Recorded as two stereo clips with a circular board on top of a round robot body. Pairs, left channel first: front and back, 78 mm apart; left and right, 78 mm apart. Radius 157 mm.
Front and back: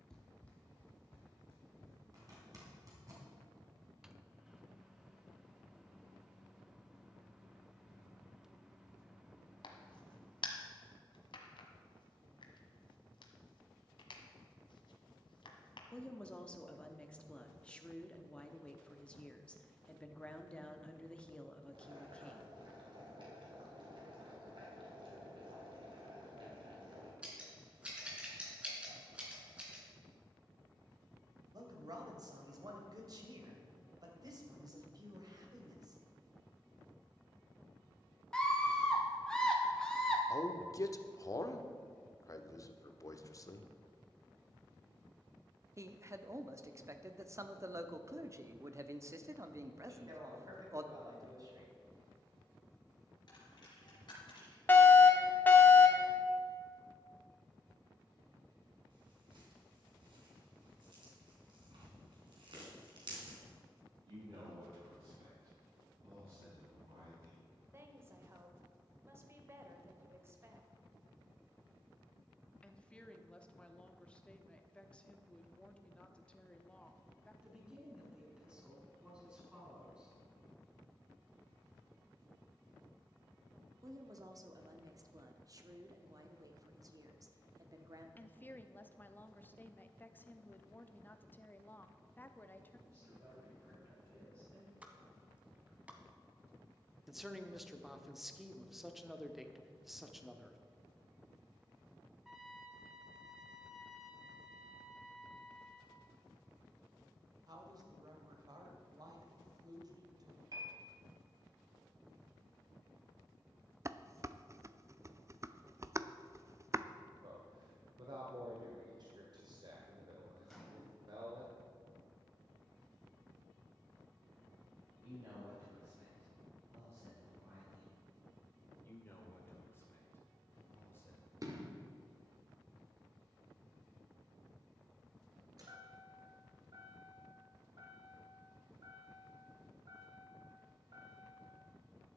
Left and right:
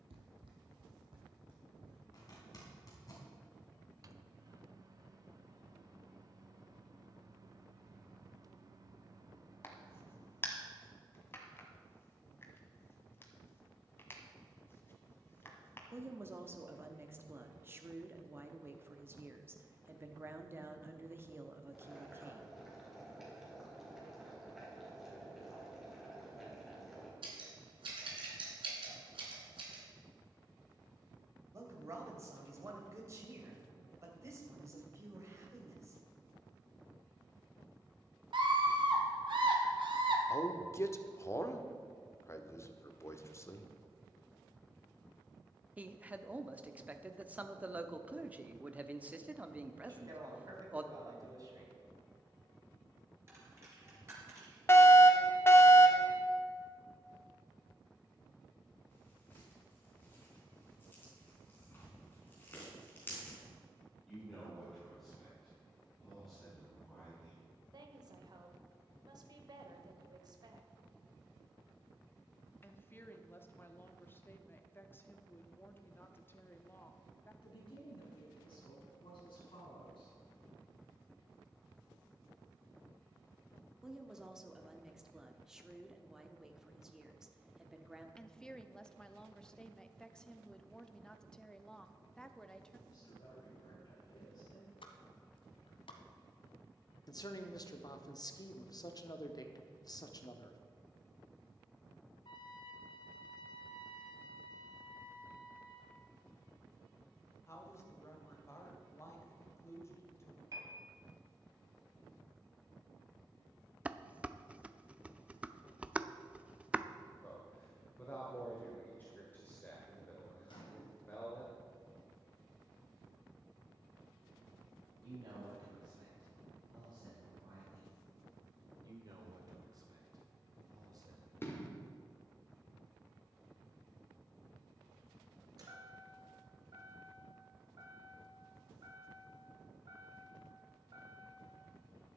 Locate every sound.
0.1 s running footsteps: 80° right, 0.9 m; by 3.1 s 60° right, 4 m
2.1 s a zipper: 135° left, 4 m
4.0 s a microwave: 100° right, 1.0 m
9.6 s a crack: 25° left, 1.5 m
15.9 s a woman speaking: 65° right, 1.5 m
21.7 s boiling: 175° right, 3.5 m
27.2 s scissors: 105° right, 3 m
31.5 s a man speaking: 145° right, 2.5 m
38.3 s a scream: 80° right, 3 m
40.3 s a man speaking: 40° left, 1.3 m
45.8 s a man speaking: 155° right, 1.1 m
49.8 s a man speaking: 135° right, 3.5 m
53.3 s a dropped coin: 30° right, 3.5 m
54.7 s a fire alarm: 50° left, 2 m
58.9 s tearing paper: 155° left, 4 m
64.1 s a man speaking: 175° left, 5 m
67.7 s a woman speaking: 120° right, 1.9 m
72.6 s a woman speaking: 60° left, 1.3 m
77.4 s a woman speaking: 105° left, 6 m
83.8 s a woman speaking: 170° right, 1.6 m
88.2 s a woman speaking: 20° left, 1.0 m
92.9 s a woman speaking: 130° left, 4 m
94.8 s a pop: 105° left, 1.0 m
97.1 s a man speaking: 95° left, 1.4 m
102.2 s a trumpet: 95° left, 1.7 m
107.5 s a woman speaking: 145° left, 2.5 m
110.5 s a piano: 140° right, 3 m
113.8 s dishes clattering: 155° right, 0.7 m
117.2 s a man speaking: 155° left, 1.9 m
120.5 s a microwave: 90° left, 3 m
125.0 s a man speaking: 125° right, 3 m
128.8 s a man speaking: 60° right, 1.9 m
131.4 s an explosion: 145° left, 2 m
135.6 s a chime: 135° right, 2.5 m